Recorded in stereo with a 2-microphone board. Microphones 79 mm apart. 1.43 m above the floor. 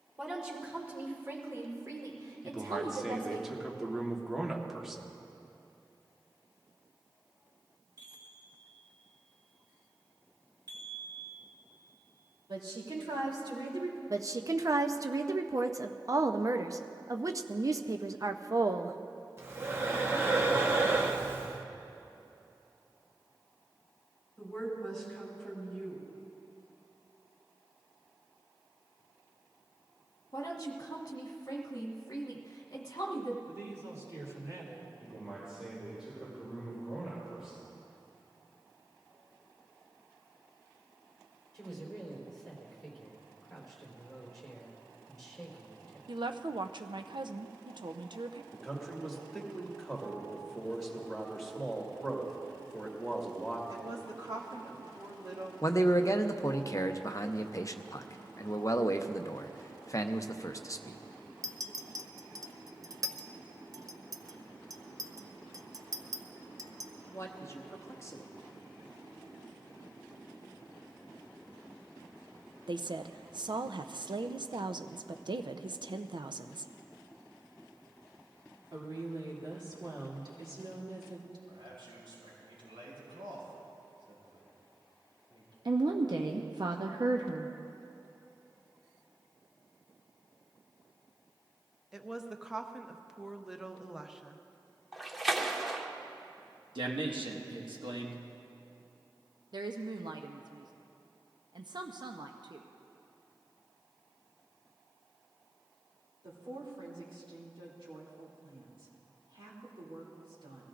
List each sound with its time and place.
0.2 s a woman speaking: 5° right (ahead or behind), 2 m; by 3.4 s 75° right (ahead or behind), 2 m
2.4 s a man speaking: 5° right (ahead or behind), 1.4 m
8.0 s a chime: 45° right (ahead or behind), 1.5 m
12.5 s a woman speaking: 85° right, 3 m
14.1 s a woman speaking: 40° right (ahead or behind), 0.6 m
19.4 s breathing: 30° right (ahead or behind), 1.0 m
24.4 s a woman speaking: 10° left (ahead or behind), 5.5 m
30.3 s a woman speaking: 45° left (ahead or behind), 1.5 m
33.5 s a man speaking: 45° right (ahead or behind), 3 m
35.0 s a man speaking: 10° right (ahead or behind), 4.5 m
41.5 s a man speaking: 10° left (ahead or behind), 4 m
46.1 s a woman speaking: 65° right (ahead or behind), 0.6 m
48.5 s a man speaking: centre (ahead or behind), 2.0 m
53.7 s a woman speaking: 55° right (ahead or behind), 2 m
55.6 s a man speaking: 40° left (ahead or behind), 0.6 m
61.4 s a clink: 45° right (ahead or behind), 0.6 m
67.1 s a man speaking: 35° left (ahead or behind), 0.9 m
72.7 s a woman speaking: 65° right (ahead or behind), 0.5 m
78.7 s a woman speaking: 65° right (ahead or behind), 3 m
81.5 s a man speaking: 85° right, 5.5 m
85.7 s a woman speaking: 55° right (ahead or behind), 0.6 m
91.9 s a woman speaking: 5° right (ahead or behind), 0.8 m
94.9 s a splash: centre (ahead or behind), 1.1 m
96.8 s a man speaking: 75° right (ahead or behind), 1.6 m
99.5 s a woman speaking: 60° right (ahead or behind), 0.6 m
106.2 s a woman speaking: 80° right, 2.5 m